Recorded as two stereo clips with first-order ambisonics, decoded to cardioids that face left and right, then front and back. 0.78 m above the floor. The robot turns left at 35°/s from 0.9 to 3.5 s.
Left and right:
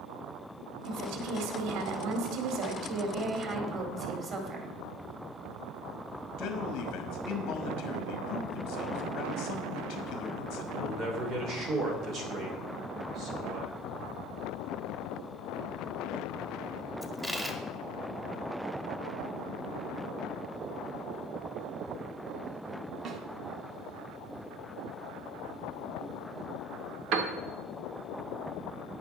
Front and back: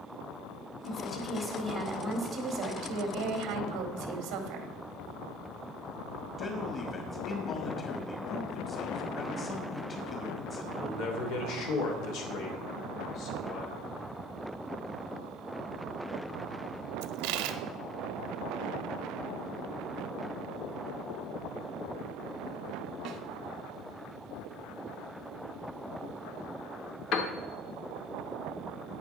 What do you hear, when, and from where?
0.8 s a woman speaking: 55° right, 2 m; by 4.7 s 150° right, 2 m
6.4 s a man speaking: 55° left, 1.6 m
10.8 s a man speaking: 35° right, 2.5 m
17.0 s a dropped coin: 170° right, 1.0 m
23.1 s a snare drum: 140° right, 1.3 m
27.1 s a piano: 50° right, 1.1 m